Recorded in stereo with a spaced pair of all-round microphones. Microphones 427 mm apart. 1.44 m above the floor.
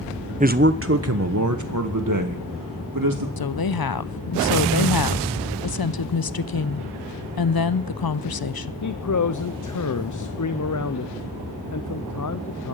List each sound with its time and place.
0.4 s a man speaking: 20° right (ahead or behind), 0.8 m; by 3.3 s 50° right (ahead or behind), 2.5 m
3.4 s a woman speaking: 55° left (ahead or behind), 0.6 m
8.8 s a man speaking: 45° left (ahead or behind), 0.6 m